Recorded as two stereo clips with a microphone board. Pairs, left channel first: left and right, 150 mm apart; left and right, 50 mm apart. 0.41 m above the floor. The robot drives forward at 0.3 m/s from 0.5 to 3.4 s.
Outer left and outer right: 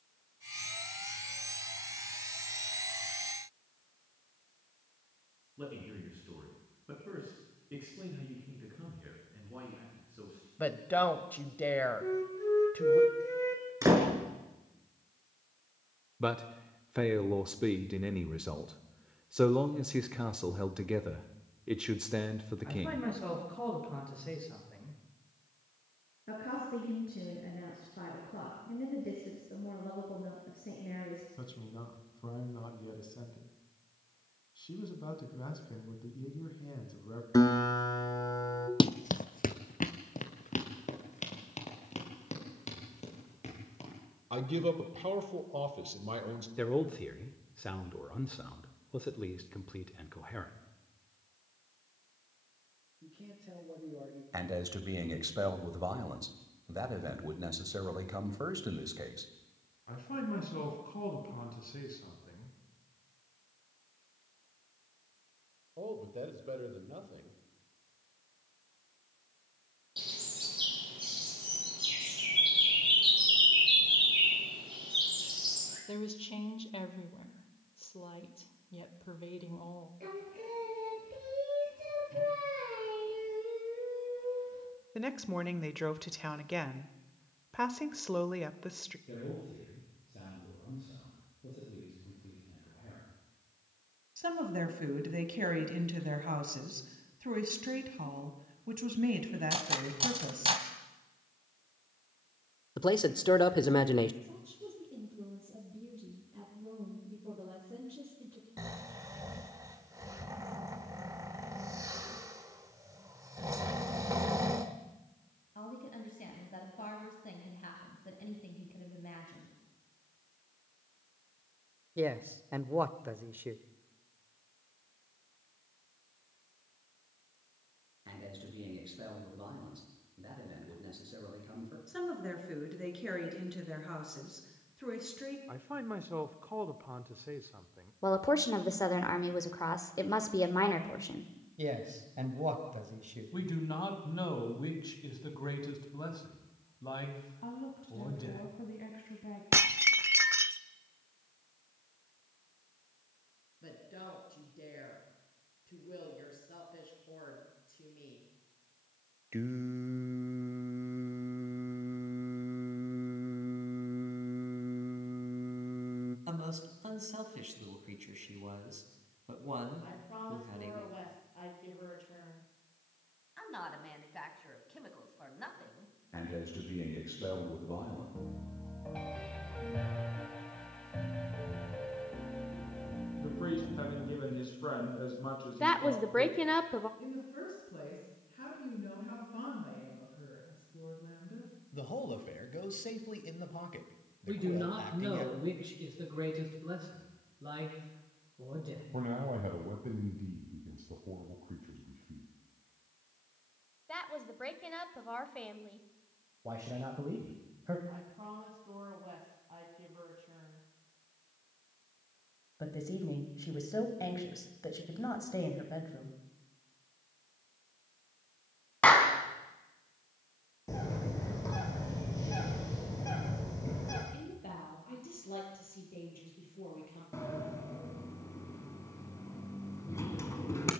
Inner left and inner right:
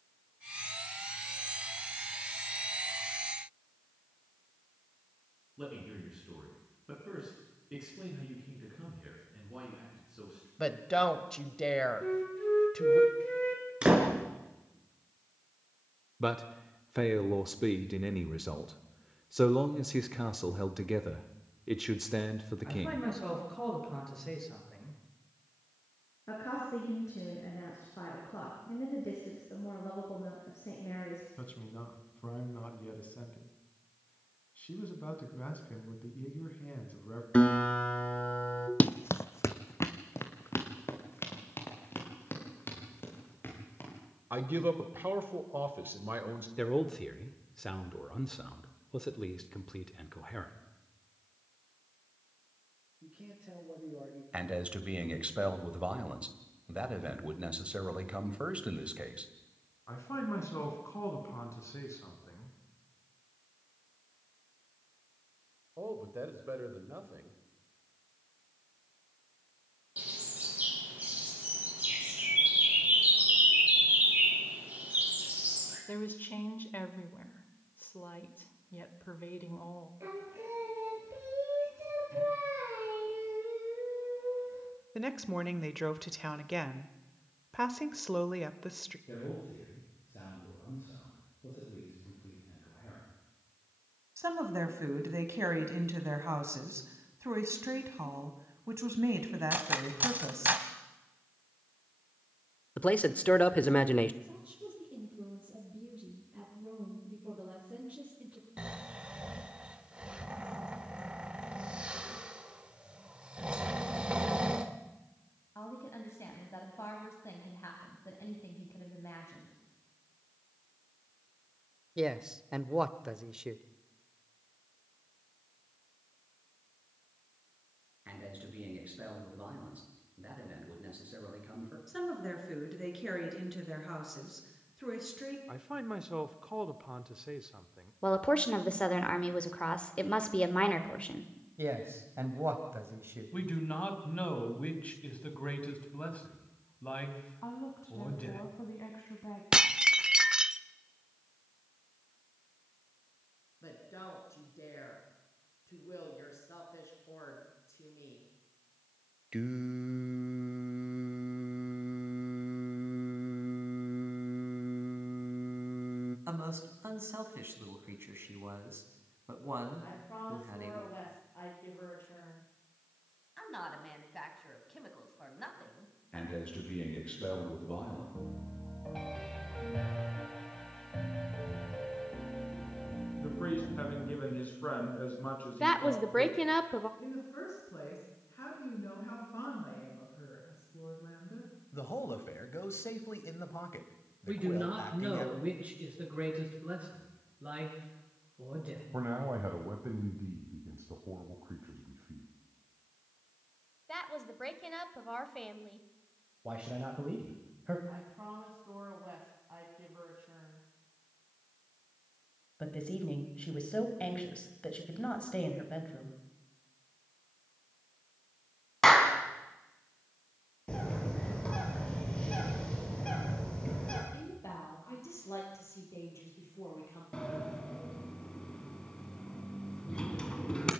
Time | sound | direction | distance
5.6 | a man speaking | 10° right (ahead or behind) | 6 m
10.6 | a woman speaking | 10° left (ahead or behind) | 1.6 m
12.0 | a flute | 20° left (ahead or behind) | 3.5 m
13.8 | a door slam | 20° right (ahead or behind) | 5 m
16.2 | a man speaking | 5° right (ahead or behind) | 0.9 m
22.6 | a man speaking | 5° left (ahead or behind) | 7 m
26.3 | a woman speaking | 80° left | 5 m
31.4 | a man speaking | 30° left (ahead or behind) | 3.5 m
37.3 | a guitar | 25° left (ahead or behind) | 1.8 m
38.8 | running footsteps | 30° left (ahead or behind) | 0.6 m
44.3 | a man speaking | 45° right (ahead or behind) | 1.9 m
46.6 | a man speaking | 10° left (ahead or behind) | 1.2 m
53.0 | a man speaking | 20° right (ahead or behind) | 6.5 m
54.3 | a man speaking | 25° right (ahead or behind) | 1.8 m
59.9 | a man speaking | 75° left (ahead or behind) | 4.5 m
65.8 | a man speaking | 50° right (ahead or behind) | 2 m
70.0 | a bird | 30° right (ahead or behind) | 5.5 m
75.9 | a woman speaking | 40° left (ahead or behind) | 1.7 m
80.0 | singing | 70° right (ahead or behind) | 6 m
85.0 | a woman speaking | centre (ahead or behind) | 1.1 m
89.1 | a man speaking | 80° left | 7.5 m
94.2 | a woman speaking | 65° right (ahead or behind) | 2.5 m
99.5 | cutlery clinking | 40° right (ahead or behind) | 1.4 m
102.8 | a man speaking | 30° left (ahead or behind) | 1.0 m
104.2 | a woman speaking | 20° right (ahead or behind) | 6.5 m
108.6 | snoring | 20° right (ahead or behind) | 1.4 m
115.5 | a woman speaking | 65° left (ahead or behind) | 3 m
122.0 | a man speaking | 15° right (ahead or behind) | 0.9 m
128.1 | a man speaking | 30° right (ahead or behind) | 6.5 m
131.9 | a woman speaking | 5° right (ahead or behind) | 6 m
135.5 | a man speaking | 15° right (ahead or behind) | 0.8 m
138.0 | a woman speaking | 25° left (ahead or behind) | 1.5 m
141.6 | a man speaking | 55° right (ahead or behind) | 2.5 m
143.3 | a man speaking | 30° left (ahead or behind) | 3 m
147.4 | a woman speaking | 75° left (ahead or behind) | 2.5 m
149.5 | dishes clattering | 15° right (ahead or behind) | 0.5 m
153.6 | a woman speaking | 75° left (ahead or behind) | 5 m
159.3 | singing | 20° right (ahead or behind) | 1.1 m
166.3 | a man speaking | 55° right (ahead or behind) | 3 m
169.8 | a woman speaking | 55° left (ahead or behind) | 8 m
173.4 | a woman speaking | 5° left (ahead or behind) | 3.5 m
176.1 | a man speaking | 20° left (ahead or behind) | 7 m
178.2 | a piano | 5° left (ahead or behind) | 1.9 m
183.2 | a man speaking | 35° left (ahead or behind) | 5 m
185.6 | a woman speaking | 10° left (ahead or behind) | 0.8 m
187.0 | a woman speaking | 70° left (ahead or behind) | 6 m
191.7 | a man speaking | 65° left (ahead or behind) | 2.0 m
194.3 | a man speaking | 30° right (ahead or behind) | 7 m
198.9 | a man speaking | 65° right (ahead or behind) | 1.9 m
203.9 | a woman speaking | 5° left (ahead or behind) | 1.8 m
206.4 | a man speaking | 20° right (ahead or behind) | 2.5 m
207.9 | a woman speaking | 40° right (ahead or behind) | 3.5 m
212.6 | a woman speaking | 25° left (ahead or behind) | 2.5 m
218.8 | a clap | 10° left (ahead or behind) | 3.5 m
220.7 | a bird | 25° left (ahead or behind) | 5 m
224.1 | a woman speaking | 75° left (ahead or behind) | 9.5 m
227.1 | a sliding door | 20° left (ahead or behind) | 2.0 m